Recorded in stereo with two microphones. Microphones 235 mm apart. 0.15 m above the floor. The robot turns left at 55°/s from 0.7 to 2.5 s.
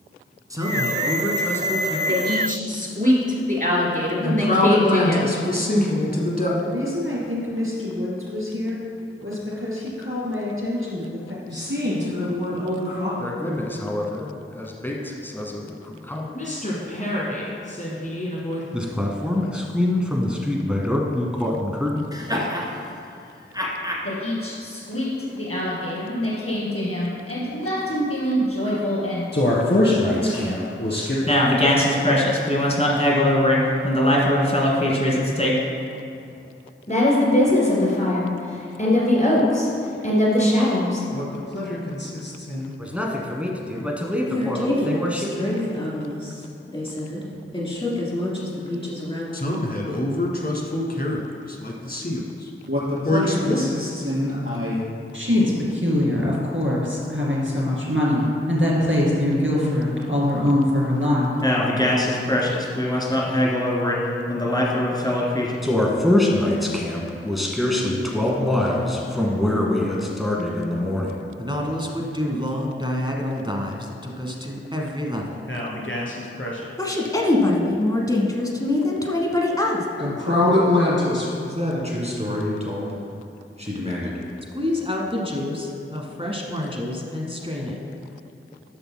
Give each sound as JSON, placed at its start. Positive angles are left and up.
{"t": 0.5, "sound": "a man speaking", "azimuth_deg": -150, "distance_m": 1.2}
{"t": 2.1, "sound": "a woman speaking", "side_deg": -50, "distance_m": 2.5}
{"t": 4.2, "sound": "a woman speaking", "side_deg": 40, "distance_m": 1.5}
{"t": 6.6, "sound": "a woman speaking", "side_deg": -60, "distance_m": 3.0}
{"t": 11.4, "sound": "a woman speaking", "side_deg": -50, "distance_m": 3.5}
{"t": 13.2, "sound": "a man speaking", "side_deg": 10, "distance_m": 1.2}
{"t": 16.4, "sound": "a woman speaking", "side_deg": 35, "distance_m": 1.4}
{"t": 18.7, "sound": "a man speaking", "side_deg": -5, "distance_m": 1.0}
{"t": 22.1, "sound": "laughter", "side_deg": -15, "distance_m": 1.9}
{"t": 24.0, "sound": "a woman speaking", "side_deg": 70, "distance_m": 3.0}
{"t": 29.3, "sound": "a man speaking", "side_deg": 45, "distance_m": 1.6}
{"t": 31.3, "sound": "a man speaking", "side_deg": 25, "distance_m": 1.7}
{"t": 36.9, "sound": "a woman speaking", "side_deg": 35, "distance_m": 2.5}
{"t": 41.1, "sound": "a man speaking", "side_deg": 50, "distance_m": 2.0}
{"t": 42.8, "sound": "a man speaking", "side_deg": -5, "distance_m": 1.1}
{"t": 44.3, "sound": "a woman speaking", "side_deg": 20, "distance_m": 2.0}
{"t": 49.3, "sound": "a man speaking", "side_deg": 40, "distance_m": 1.4}
{"t": 52.7, "sound": "a man speaking", "side_deg": -65, "distance_m": 3.5}
{"t": 55.1, "sound": "a woman speaking", "side_deg": -55, "distance_m": 2.5}
{"t": 61.4, "sound": "a man speaking", "side_deg": 15, "distance_m": 1.8}
{"t": 65.6, "sound": "a man speaking", "side_deg": 0, "distance_m": 1.6}
{"t": 71.4, "sound": "a man speaking", "side_deg": -20, "distance_m": 1.0}
{"t": 75.5, "sound": "a man speaking", "side_deg": 55, "distance_m": 2.0}
{"t": 76.8, "sound": "a woman speaking", "side_deg": 15, "distance_m": 1.1}
{"t": 80.0, "sound": "a woman speaking", "side_deg": -55, "distance_m": 2.5}
{"t": 81.4, "sound": "a man speaking", "side_deg": -30, "distance_m": 1.9}
{"t": 84.4, "sound": "a woman speaking", "side_deg": -25, "distance_m": 1.2}